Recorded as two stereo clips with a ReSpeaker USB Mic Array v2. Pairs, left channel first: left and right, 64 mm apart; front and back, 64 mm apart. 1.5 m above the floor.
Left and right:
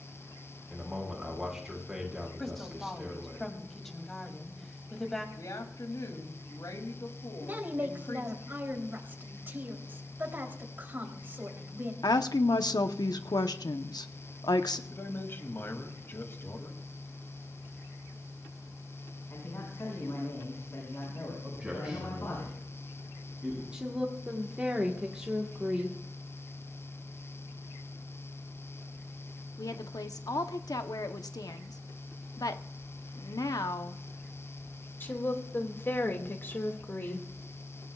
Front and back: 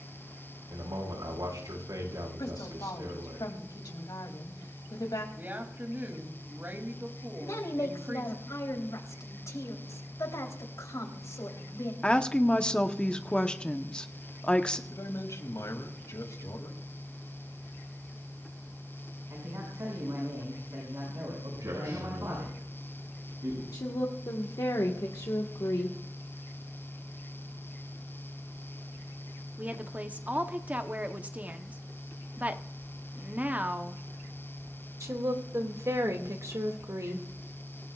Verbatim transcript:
In a moment, I watched her fade down the dusty stairway. From the kitchen garden, with her back to the afternoon, gray before. Nanny makes a lot of iron rust and tears, but that's the common sort of wind. Asking myself these questions, I ex- Did I mention Myra, Jeff's daughter? I cannot tell you my name because I do not know it, but Objection. I know my father. She looked the very picture of grief. We had the place all picked out where it would stand, but now... She looked the very picture of grief.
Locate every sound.
0.7 s a man speaking: 175° right, 5 m
2.4 s a woman speaking: 5° left, 2.5 m
5.3 s a woman speaking: 125° left, 3 m
7.4 s a woman speaking: 30° right, 3.5 m
12.0 s a woman speaking: 75° left, 0.9 m
14.9 s a man speaking: 35° left, 2.5 m
19.3 s a man speaking: 140° left, 6 m
21.4 s a man speaking: 170° right, 6 m
23.7 s a woman speaking: 15° right, 1.5 m
29.6 s a woman speaking: 115° left, 0.9 m
35.0 s a woman speaking: 145° left, 2 m